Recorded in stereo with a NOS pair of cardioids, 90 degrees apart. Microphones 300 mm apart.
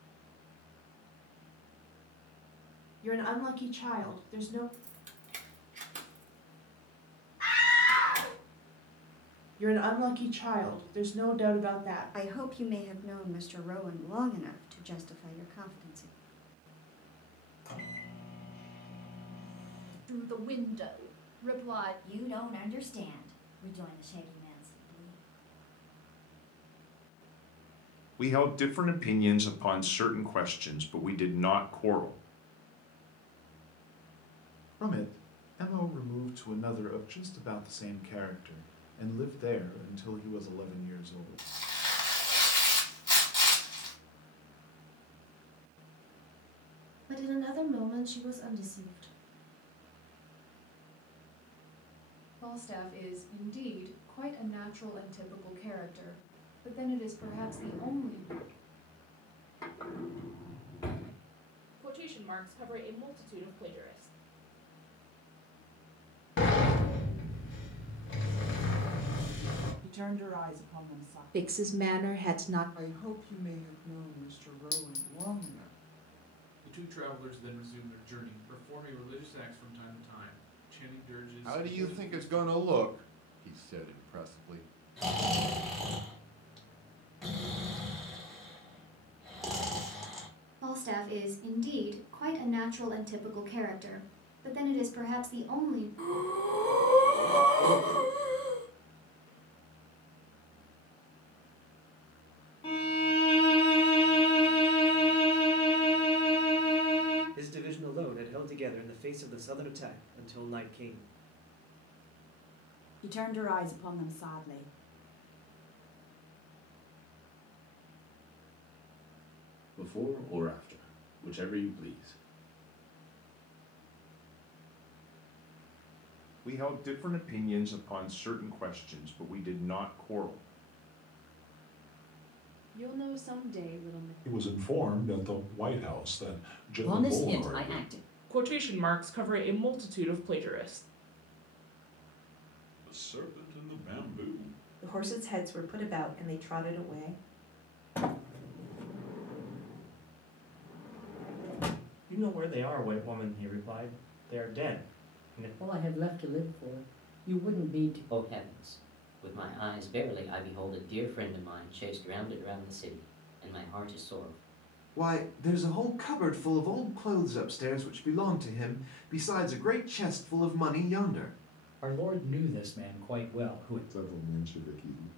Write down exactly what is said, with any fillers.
You're an unlucky child. There's no... You're an unlucky child. There's no doubt about that. I hope you may have known Mister Rowan long enough to justify your confidence in me. Through the window, replied... You don't understand, rejoined the Shaggy Man simply. We held different opinions upon certain questions, but we did not quarrel. From it, Emo removed to another of just about the same character, and lived there until he was eleven years old. But in another moment she was undeceived. Falstaff is, indeed, quite a natural and typical character, but then it is perhaps the only... Quotation marks cover a multitude of plagiarists. Turned her eyes upon them softly. Bix's manner had not... I hope you may have known Mister Rowan long enough. The two travelers then resumed their journey, performing religious acts from time to time, chanting dirges... How do you think it's going to look? He said impressively. Falstaff is, indeed, quite a natural and typical character, but then it is perhaps the only... together in the face of the southern attack until night came. He turned her eyes upon them sadly. Before or after, whichever you please. We held different opinions upon certain questions, but we did not quarrel. You'll know someday, little Mick. He was informed at the White House that General On this hint, I acted. Quotation marks cover a multitude of plagiarists. The serpent and the bamboo. The horses' heads were put about and they trotted away. You know where they are, white woman, he replied. They are dead. And if all I have left to live for, you wouldn't be to... Oh heavens. With my eyes barely I behold a dear friend of mine chased round and round the city, and my heart is sore. Why, there's a whole cupboard full of old clothes upstairs which belong to him, besides a great chest full of money yonder. Our Lord knew this man quite well, who had several men should have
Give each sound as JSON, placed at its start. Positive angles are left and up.
{"t": 3.0, "sound": "a woman speaking", "azimuth_deg": 25, "distance_m": 1.6}
{"t": 4.7, "sound": "keys jangling", "azimuth_deg": -25, "distance_m": 0.7}
{"t": 7.4, "sound": "a scream", "azimuth_deg": 30, "distance_m": 1.3}
{"t": 9.6, "sound": "a woman speaking", "azimuth_deg": -30, "distance_m": 1.1}
{"t": 12.1, "sound": "a woman speaking", "azimuth_deg": 0, "distance_m": 0.8}
{"t": 17.6, "sound": "a microwave", "azimuth_deg": 30, "distance_m": 0.8}
{"t": 20.1, "sound": "a woman speaking", "azimuth_deg": -55, "distance_m": 0.7}
{"t": 22.0, "sound": "a woman speaking", "azimuth_deg": 15, "distance_m": 1.6}
{"t": 28.2, "sound": "a man speaking", "azimuth_deg": 70, "distance_m": 0.7}
{"t": 34.8, "sound": "a man speaking", "azimuth_deg": 55, "distance_m": 0.9}
{"t": 41.4, "sound": "tearing paper", "azimuth_deg": 15, "distance_m": 1.6}
{"t": 47.1, "sound": "a woman speaking", "azimuth_deg": -45, "distance_m": 1.5}
{"t": 52.4, "sound": "a woman speaking", "azimuth_deg": 20, "distance_m": 1.5}
{"t": 57.2, "sound": "a drawer", "azimuth_deg": 15, "distance_m": 1.2}
{"t": 61.8, "sound": "a woman speaking", "azimuth_deg": -20, "distance_m": 1.1}
{"t": 66.4, "sound": "a sliding door", "azimuth_deg": 40, "distance_m": 0.9}
{"t": 69.8, "sound": "a woman speaking", "azimuth_deg": -55, "distance_m": 0.9}
{"t": 71.3, "sound": "a woman speaking", "azimuth_deg": -30, "distance_m": 0.7}
{"t": 72.8, "sound": "a woman speaking", "azimuth_deg": -10, "distance_m": 1.3}
{"t": 74.7, "sound": "a clink", "azimuth_deg": 35, "distance_m": 0.9}
{"t": 76.6, "sound": "a man speaking", "azimuth_deg": -40, "distance_m": 1.3}
{"t": 81.5, "sound": "a man speaking", "azimuth_deg": -60, "distance_m": 0.7}
{"t": 85.0, "sound": "snoring", "azimuth_deg": 0, "distance_m": 1.2}
{"t": 90.6, "sound": "a woman speaking", "azimuth_deg": -40, "distance_m": 1.2}
{"t": 96.0, "sound": "breathing", "azimuth_deg": 10, "distance_m": 1.5}
{"t": 102.6, "sound": "a violin", "azimuth_deg": 15, "distance_m": 0.8}
{"t": 107.4, "sound": "a man speaking", "azimuth_deg": -35, "distance_m": 0.8}
{"t": 113.0, "sound": "a woman speaking", "azimuth_deg": 70, "distance_m": 0.7}
{"t": 119.8, "sound": "a man speaking", "azimuth_deg": 15, "distance_m": 0.8}
{"t": 126.5, "sound": "a man speaking", "azimuth_deg": 5, "distance_m": 0.5}
{"t": 132.7, "sound": "a woman speaking", "azimuth_deg": -35, "distance_m": 0.6}
{"t": 134.2, "sound": "a man speaking", "azimuth_deg": 5, "distance_m": 1.3}
{"t": 136.8, "sound": "a man speaking", "azimuth_deg": 15, "distance_m": 0.8}
{"t": 138.3, "sound": "a woman speaking", "azimuth_deg": -40, "distance_m": 0.8}
{"t": 142.8, "sound": "a man speaking", "azimuth_deg": -35, "distance_m": 1.0}
{"t": 144.8, "sound": "a woman speaking", "azimuth_deg": -5, "distance_m": 1.1}
{"t": 147.9, "sound": "a sliding door", "azimuth_deg": 5, "distance_m": 0.7}
{"t": 152.1, "sound": "a man speaking", "azimuth_deg": -15, "distance_m": 1.3}
{"t": 155.6, "sound": "a man speaking", "azimuth_deg": -10, "distance_m": 1.0}
{"t": 158.1, "sound": "a man speaking", "azimuth_deg": -20, "distance_m": 1.3}
{"t": 165.0, "sound": "a man speaking", "azimuth_deg": 45, "distance_m": 0.8}
{"t": 171.8, "sound": "a man speaking", "azimuth_deg": -15, "distance_m": 1.3}
{"t": 173.9, "sound": "a man speaking", "azimuth_deg": 70, "distance_m": 0.7}